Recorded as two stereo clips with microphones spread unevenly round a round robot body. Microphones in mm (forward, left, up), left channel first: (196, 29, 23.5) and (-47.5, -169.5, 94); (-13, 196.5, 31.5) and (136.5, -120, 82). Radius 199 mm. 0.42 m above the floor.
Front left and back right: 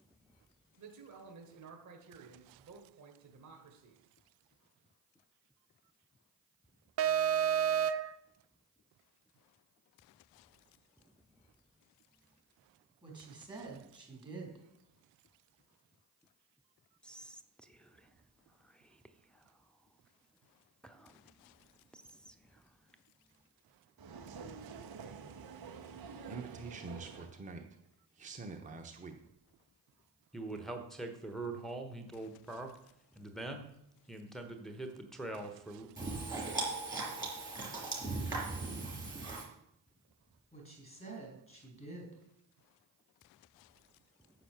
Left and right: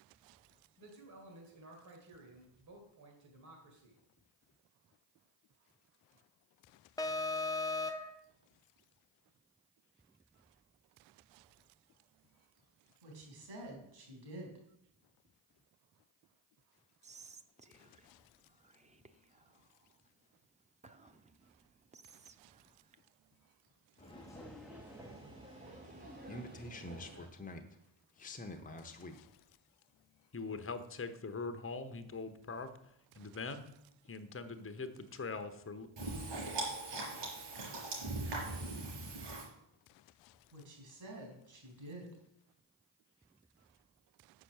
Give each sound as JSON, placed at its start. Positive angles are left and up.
{"t": 0.8, "sound": "a man speaking", "azimuth_deg": -110, "distance_m": 2.0}
{"t": 7.0, "sound": "an alarm", "azimuth_deg": 180, "distance_m": 0.5}
{"t": 13.0, "sound": "a woman speaking", "azimuth_deg": -60, "distance_m": 4.5}
{"t": 17.0, "sound": "whispering", "azimuth_deg": 0, "distance_m": 0.8}
{"t": 24.0, "sound": "footsteps", "azimuth_deg": -170, "distance_m": 1.1}
{"t": 26.3, "sound": "a man speaking", "azimuth_deg": 150, "distance_m": 0.9}
{"t": 30.3, "sound": "a man speaking", "azimuth_deg": 115, "distance_m": 1.0}
{"t": 36.0, "sound": "chewing", "azimuth_deg": -60, "distance_m": 5.5}
{"t": 40.5, "sound": "a woman speaking", "azimuth_deg": -25, "distance_m": 4.5}